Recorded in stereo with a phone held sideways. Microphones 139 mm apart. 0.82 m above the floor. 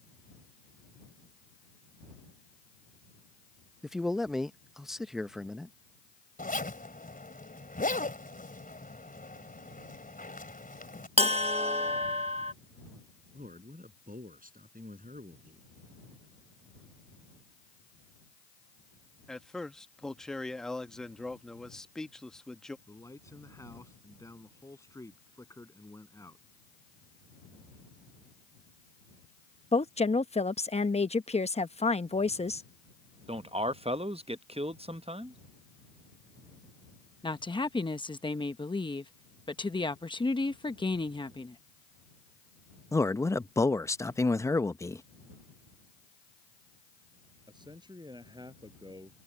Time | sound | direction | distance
3.8 | a man speaking | 5° right (ahead or behind) | ?
6.4 | a zipper | 85° left | ?
11.2 | a bell | 45° right (ahead or behind) | ?
13.3 | a man speaking | 85° right | ?
19.3 | a man speaking | 5° left (ahead or behind) | ?
22.9 | a man speaking | 20° left (ahead or behind) | ?
29.7 | a woman speaking | 50° left (ahead or behind) | ?
33.3 | a man speaking | 45° right (ahead or behind) | ?
37.2 | a woman speaking | 35° left (ahead or behind) | ?
42.9 | a man speaking | 20° left (ahead or behind) | ?
47.5 | a man speaking | 30° right (ahead or behind) | ?